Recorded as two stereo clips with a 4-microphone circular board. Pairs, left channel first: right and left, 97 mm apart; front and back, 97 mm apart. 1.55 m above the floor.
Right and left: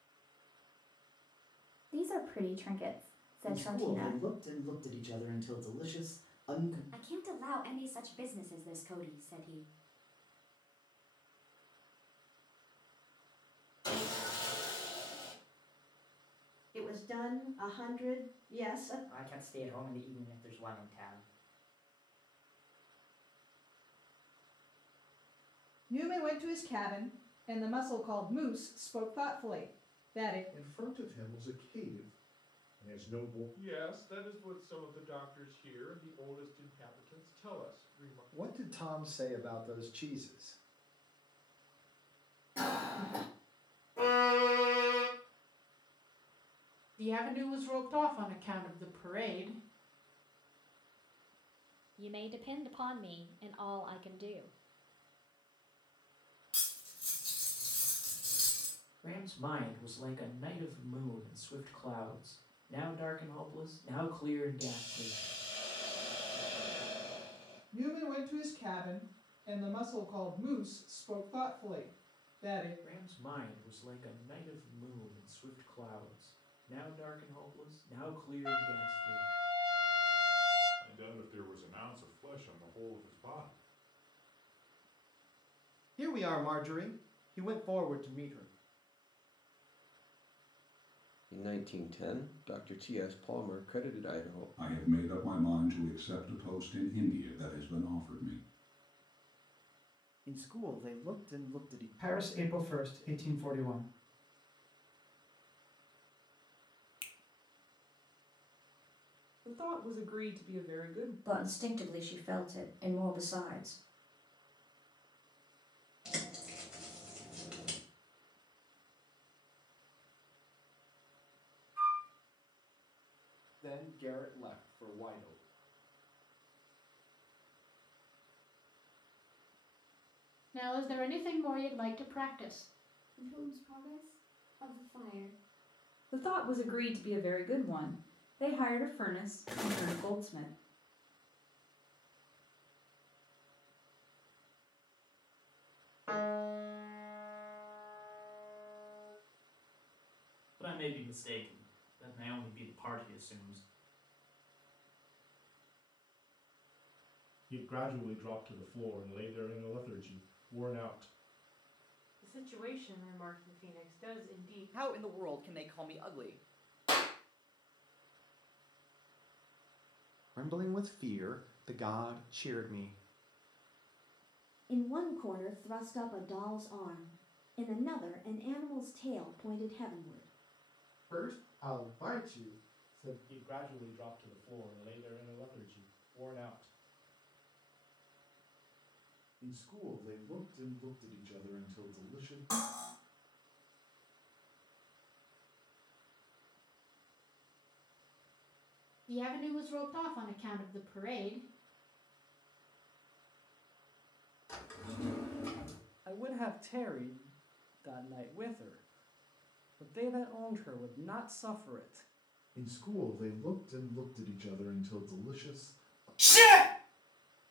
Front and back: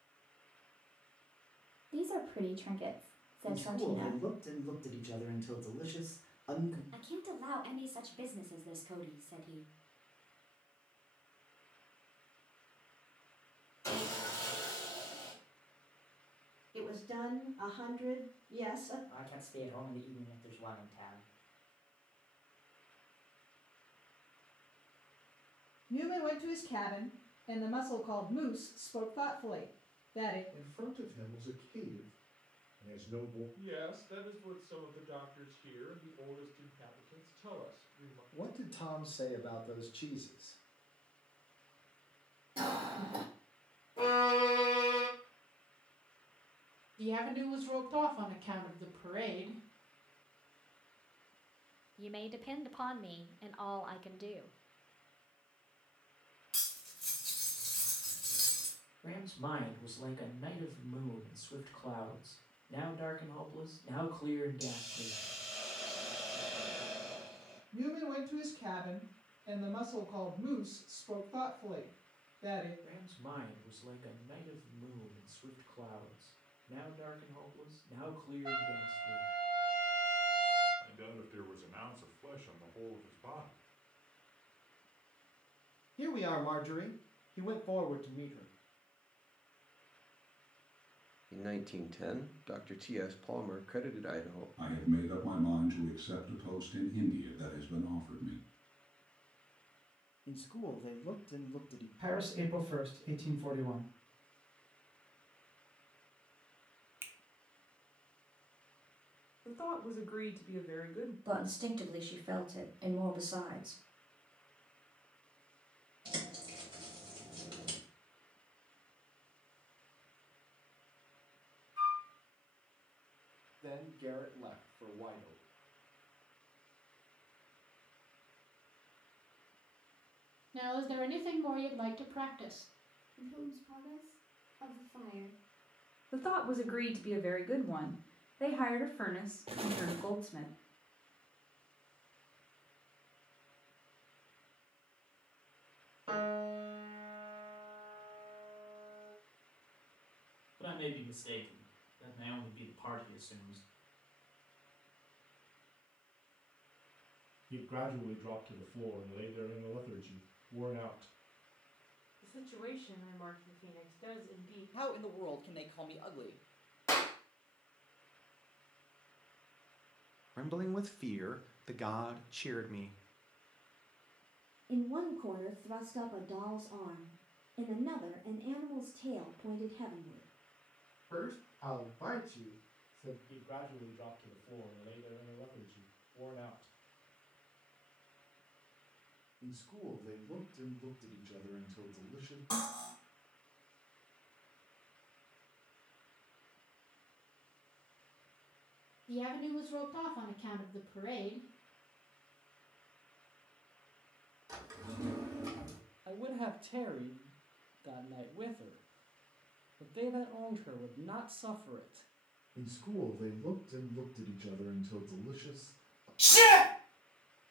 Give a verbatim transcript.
These are pretty trinkets, said Santina. They looked and looked at each other until Delicious uncon- I can't allow any such business as this, Cody, said he. It was done, a hundred, yes. I can't stay at home in the evening if there's one in town. Newman went to his cabin, and the muscle called Moose spoke thoughtfully. That it... In front of him was a cave, and as Noble... Yes, that is what some of the doctors here and the oldest inhabitants tell us. What did Tom say about those cheeses? The avenue was roped off on account of the parade. You may depend upon me in all I can do. Graham's mind was like a night of moon and swift clouds, now dark and hopeless, now clear and ghastly. Newman went to his cabin, and the muscle called Moose spoke thoughtfully. That it... Graham's mind was like a night of moon and swift clouds, now dark and hopeless, now clear and ghastly. I doubt if there was an ounce of flesh on the whole of his body. Here we are, Marjorie. He went forward to meet her. In nineteen ten, Doctor T S Palmer credited Idaho. I have made up my mind to accept a post in India that has been offered me. In school, they looked and looked at each other. Paris, April first, eighteen forty-one. The thought was agreed to be a very good... But instinctively she felt it, and more besides. Then Garrett left for White Oak. Now, is there anything more you'd like to practice? In whom's promise? Of the fire. The thought was agreed to be a very good one. They hired a furnace and turned a goldsmith. But I may be mistaken. That may only be the part he assumes. He had gradually dropped to the floor and lay there in a lethargy, worn out. The situation, remarked the Phoenix, does indeed... How in the world can they call me ugly? Trembling with fear, the god cheered me. In one corner thrust up a doll's arm. In another, an animal's tail pointed heavenward. First, I'll bite you, said he. Gradually dropped to the floor and lay there in a lethargy, worn out. In school, they looked and looked at each other until Delicious... The avenue was roped off on account of the parade. I would have tarried that night with her, but they that owned her would not suffer it. In school, they looked and looked at each other until Delicious... Shit!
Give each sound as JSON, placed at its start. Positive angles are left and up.
{"t": 1.9, "sound": "a woman speaking", "azimuth_deg": 160, "distance_m": 1.1}
{"t": 3.5, "sound": "a man speaking", "azimuth_deg": -65, "distance_m": 1.7}
{"t": 6.9, "sound": "a woman speaking", "azimuth_deg": 155, "distance_m": 1.4}
{"t": 13.8, "sound": "sawing", "azimuth_deg": -55, "distance_m": 2.5}
{"t": 16.7, "sound": "a woman speaking", "azimuth_deg": 165, "distance_m": 3.0}
{"t": 19.1, "sound": "a man speaking", "azimuth_deg": -15, "distance_m": 2.0}
{"t": 25.9, "sound": "a woman speaking", "azimuth_deg": 15, "distance_m": 0.9}
{"t": 30.5, "sound": "a man speaking", "azimuth_deg": -145, "distance_m": 1.6}
{"t": 33.5, "sound": "a woman speaking", "azimuth_deg": -170, "distance_m": 2.5}
{"t": 38.3, "sound": "a man speaking", "azimuth_deg": 15, "distance_m": 1.2}
{"t": 42.6, "sound": "a cough", "azimuth_deg": 160, "distance_m": 2.5}
{"t": 44.0, "sound": "a violin", "azimuth_deg": -30, "distance_m": 1.6}
{"t": 47.0, "sound": "a woman speaking", "azimuth_deg": 160, "distance_m": 1.5}
{"t": 52.0, "sound": "a woman speaking", "azimuth_deg": 90, "distance_m": 0.6}
{"t": 56.5, "sound": "cutlery clinking", "azimuth_deg": -85, "distance_m": 1.7}
{"t": 59.0, "sound": "a man speaking", "azimuth_deg": -45, "distance_m": 2.5}
{"t": 64.6, "sound": "a hiss", "azimuth_deg": -90, "distance_m": 1.6}
{"t": 67.7, "sound": "a woman speaking", "azimuth_deg": 130, "distance_m": 2.5}
{"t": 72.8, "sound": "a man speaking", "azimuth_deg": -150, "distance_m": 1.7}
{"t": 78.5, "sound": "a trumpet", "azimuth_deg": 175, "distance_m": 1.9}
{"t": 80.8, "sound": "a man speaking", "azimuth_deg": 115, "distance_m": 1.5}
{"t": 86.0, "sound": "a man speaking", "azimuth_deg": 0, "distance_m": 0.8}
{"t": 91.3, "sound": "a man speaking", "azimuth_deg": -95, "distance_m": 0.7}
{"t": 94.6, "sound": "a man speaking", "azimuth_deg": 135, "distance_m": 3.5}
{"t": 100.3, "sound": "a man speaking", "azimuth_deg": 15, "distance_m": 0.7}
{"t": 102.0, "sound": "a man speaking", "azimuth_deg": 180, "distance_m": 3.5}
{"t": 107.0, "sound": "a finger snap", "azimuth_deg": -115, "distance_m": 0.6}
{"t": 109.5, "sound": "a woman speaking", "azimuth_deg": 65, "distance_m": 1.2}
{"t": 111.2, "sound": "a woman speaking", "azimuth_deg": 145, "distance_m": 2.0}
{"t": 116.0, "sound": "a bird", "azimuth_deg": 170, "distance_m": 2.0}
{"t": 121.8, "sound": "a flute", "azimuth_deg": 150, "distance_m": 1.3}
{"t": 123.6, "sound": "a man speaking", "azimuth_deg": -135, "distance_m": 1.2}
{"t": 130.5, "sound": "a woman speaking", "azimuth_deg": -165, "distance_m": 1.5}
{"t": 133.2, "sound": "a woman speaking", "azimuth_deg": 125, "distance_m": 1.6}
{"t": 136.1, "sound": "a woman speaking", "azimuth_deg": -80, "distance_m": 1.3}
{"t": 139.5, "sound": "an explosion", "azimuth_deg": 175, "distance_m": 0.6}
{"t": 146.1, "sound": "a piano", "azimuth_deg": 155, "distance_m": 1.3}
{"t": 150.6, "sound": "a man speaking", "azimuth_deg": -20, "distance_m": 2.0}
{"t": 157.5, "sound": "a man speaking", "azimuth_deg": 180, "distance_m": 3.5}
{"t": 162.2, "sound": "a woman speaking", "azimuth_deg": -15, "distance_m": 1.4}
{"t": 164.7, "sound": "a man speaking", "azimuth_deg": 15, "distance_m": 0.7}
{"t": 166.9, "sound": "a clap", "azimuth_deg": -60, "distance_m": 1.7}
{"t": 170.4, "sound": "a man speaking", "azimuth_deg": 90, "distance_m": 0.6}
{"t": 174.7, "sound": "a woman speaking", "azimuth_deg": -155, "distance_m": 0.7}
{"t": 181.1, "sound": "a man speaking", "azimuth_deg": -55, "distance_m": 2.5}
{"t": 183.3, "sound": "a man speaking", "azimuth_deg": -20, "distance_m": 2.5}
{"t": 189.4, "sound": "a man speaking", "azimuth_deg": 120, "distance_m": 1.1}
{"t": 192.5, "sound": "cutlery clinking", "azimuth_deg": -35, "distance_m": 2.5}
{"t": 199.1, "sound": "a woman speaking", "azimuth_deg": -15, "distance_m": 1.1}
{"t": 204.5, "sound": "a drawer", "azimuth_deg": -145, "distance_m": 1.6}
{"t": 206.1, "sound": "a man speaking", "azimuth_deg": 155, "distance_m": 0.6}
{"t": 212.6, "sound": "a man speaking", "azimuth_deg": -165, "distance_m": 2.0}
{"t": 216.2, "sound": "a shout", "azimuth_deg": 5, "distance_m": 2.0}